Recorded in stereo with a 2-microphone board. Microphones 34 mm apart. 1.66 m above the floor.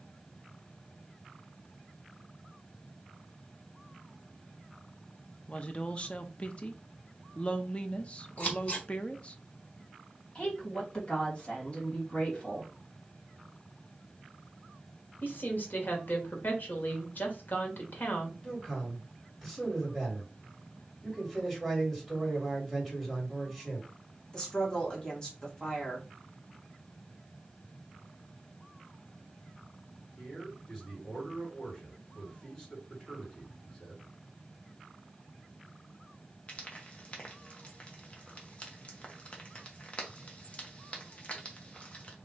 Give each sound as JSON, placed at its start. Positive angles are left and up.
{"t": 5.5, "sound": "a woman speaking", "side_deg": 35, "distance_m": 0.5}
{"t": 8.4, "sound": "scissors", "side_deg": 45, "distance_m": 1.8}
{"t": 10.3, "sound": "a woman speaking", "side_deg": 30, "distance_m": 2.0}
{"t": 15.2, "sound": "a woman speaking", "side_deg": 65, "distance_m": 1.8}
{"t": 18.4, "sound": "a man speaking", "side_deg": 5, "distance_m": 2.5}
{"t": 24.3, "sound": "a woman speaking", "side_deg": 20, "distance_m": 2.0}
{"t": 30.2, "sound": "a man speaking", "side_deg": 15, "distance_m": 2.5}
{"t": 36.5, "sound": "frying", "side_deg": 40, "distance_m": 1.0}